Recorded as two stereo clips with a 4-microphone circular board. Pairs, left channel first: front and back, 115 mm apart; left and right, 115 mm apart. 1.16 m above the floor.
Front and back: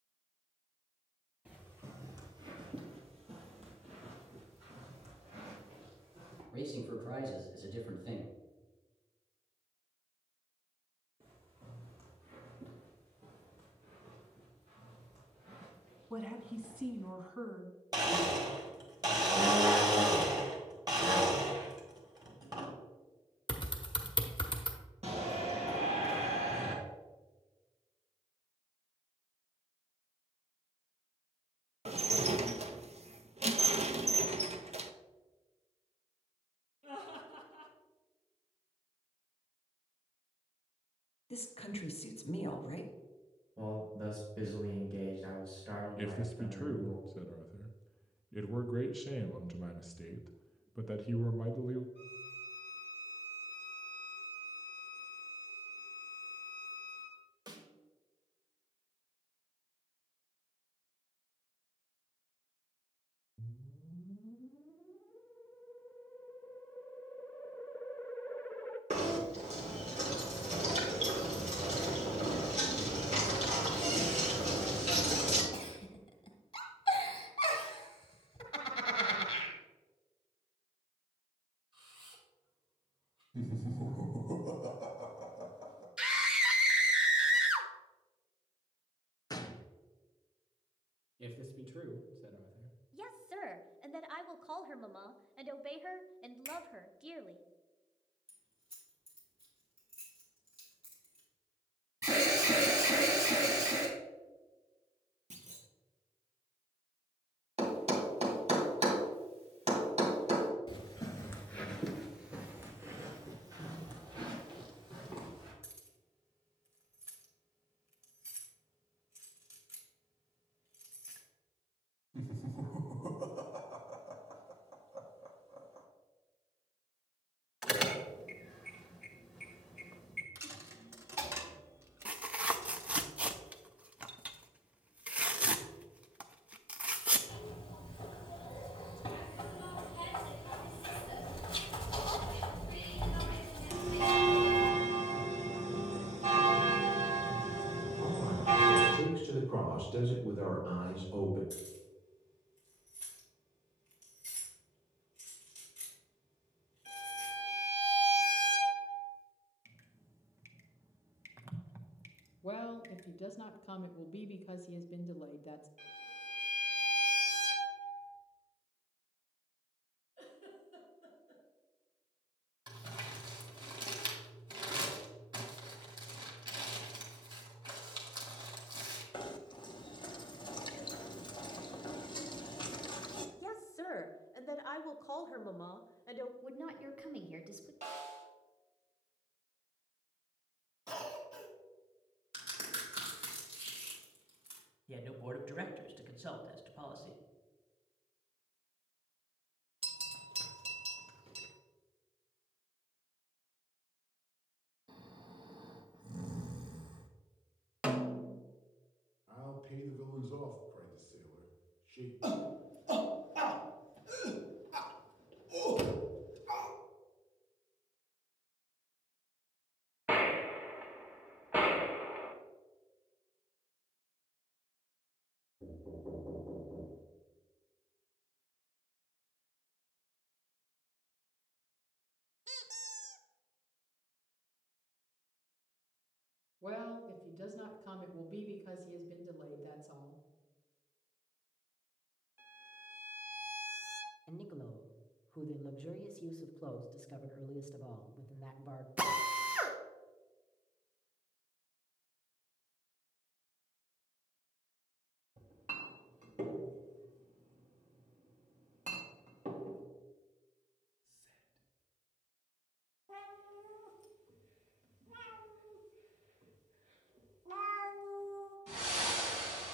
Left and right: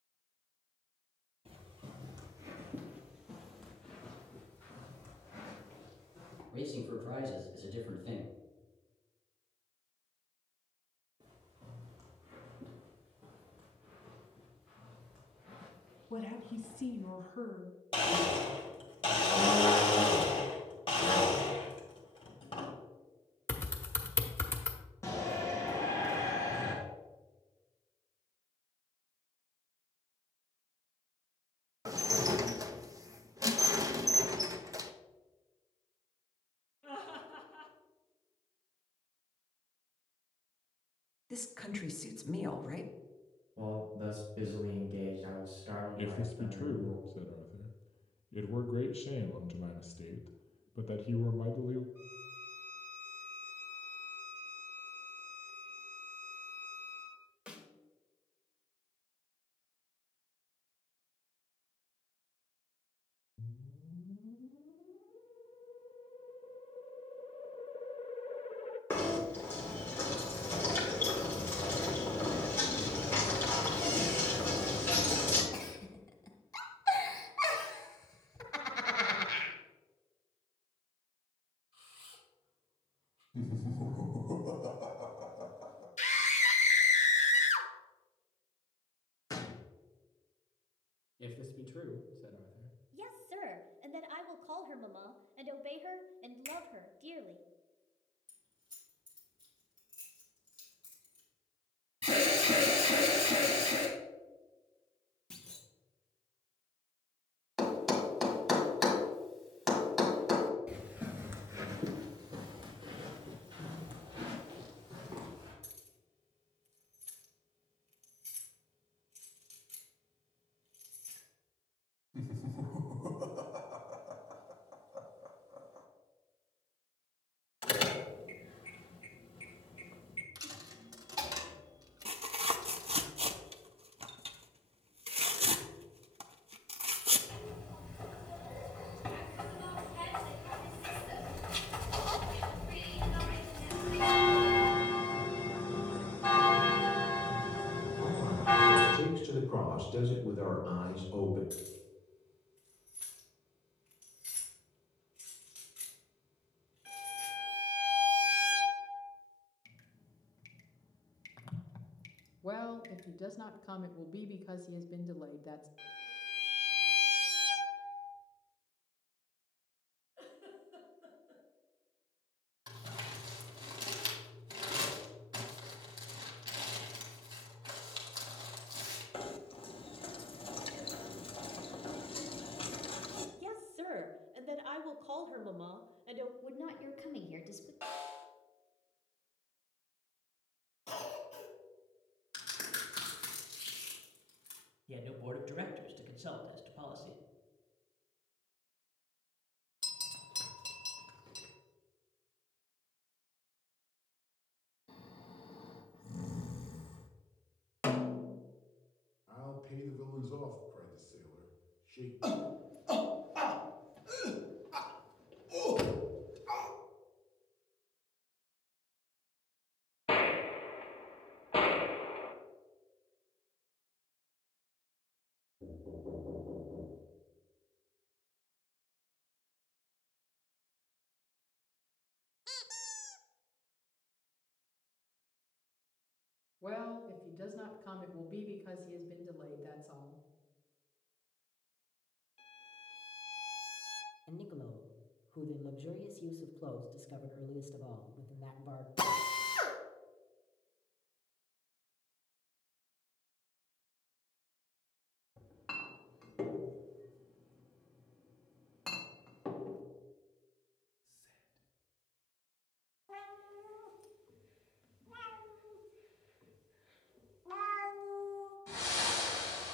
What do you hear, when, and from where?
1.4 s footsteps: 105° right, 1.8 m; by 6.4 s 150° left, 4.5 m
6.5 s a man speaking: 125° right, 4.5 m
11.2 s footsteps: 140° right, 3 m; by 17.1 s 175° left, 5.5 m
16.1 s a woman speaking: 100° left, 1.5 m
17.9 s a blender: 125° left, 1.8 m
23.5 s typing on a keyboard: 30° left, 1.0 m
25.0 s a shout: 155° left, 1.9 m
31.9 s dishes clattering: 150° right, 0.6 m
36.8 s laughter: 170° left, 3 m
41.3 s a woman speaking: 5° left, 1.0 m
43.6 s a man speaking: 120° right, 2 m
46.0 s a man speaking: 90° left, 0.7 m
52.0 s a violin: 160° right, 4 m
57.5 s a snare drum: 165° right, 1.0 m
63.4 s a whoosh: 75° left, 0.5 m
68.9 s knocking: 160° left, 2 m
75.5 s a giggle: 35° left, 1.4 m
81.7 s a camera shutter: 130° right, 3.5 m
83.3 s laughter: 130° left, 4 m
86.0 s a scream: 95° left, 1.1 m
89.3 s a gunshot: 45° left, 0.6 m
91.2 s a man speaking: 140° left, 1.7 m
92.9 s a woman speaking: 95° right, 0.6 m
96.5 s a finger snap: 125° right, 1.6 m
98.3 s keys jangling: 140° right, 3 m
102.0 s an alarm: 120° right, 3 m
105.3 s a clunk: 175° left, 1.2 m
107.6 s a thud: straight behind, 1.7 m
110.7 s footsteps: 10° right, 1.3 m; by 115.5 s 140° right, 3 m
115.6 s keys jangling: 110° right, 1.7 m
122.1 s laughter: 145° right, 2.5 m
127.6 s an alarm: 95° left, 1.4 m
130.3 s a dropped coin: 125° right, 0.9 m
132.1 s tearing paper: 105° right, 0.6 m
137.3 s a zipper: 10° left, 1.2 m
143.7 s a bell: 165° left, 1.1 m
148.0 s a man speaking: 150° left, 3 m
151.5 s keys jangling: 170° right, 4 m
156.8 s a violin: 165° right, 3.5 m
159.7 s dripping: 125° left, 0.7 m
162.4 s a woman speaking: 35° left, 0.6 m
165.8 s a violin: 175° right, 2.5 m
170.2 s a giggle: 160° right, 3 m
172.7 s crumpling: 135° right, 1.8 m
179.1 s knocking: 50° left, 0.7 m
183.4 s a woman speaking: 65° right, 0.6 m
186.4 s a woman speaking: 100° left, 1.2 m
187.8 s a snare drum: 160° right, 2 m
190.9 s a cough: 120° left, 1.2 m
192.3 s a crack: 140° left, 3.5 m
194.9 s a man speaking: 105° right, 1.7 m
199.8 s a bell: 140° right, 1.1 m
204.9 s snoring: 130° left, 0.8 m
207.8 s a snare drum: 120° left, 0.9 m
209.3 s a man speaking: 150° left, 3 m
212.2 s a shout: 175° right, 2 m
215.8 s a door slam: 175° left, 0.9 m
220.1 s a gunshot: 110° left, 1.1 m
225.6 s knocking: 120° right, 3 m
232.5 s a squeak: straight behind, 0.5 m
236.6 s a woman speaking: 170° left, 2 m
242.4 s a violin: 110° left, 0.5 m
244.3 s a man speaking: 80° left, 1.0 m
249.0 s a drill: 110° left, 0.9 m
255.4 s a clink: 175° left, 1.3 m
261.0 s whispering: 150° left, 2.5 m
263.1 s a cat meowing: 175° right, 1.5 m
268.7 s breathing: 155° left, 3.5 m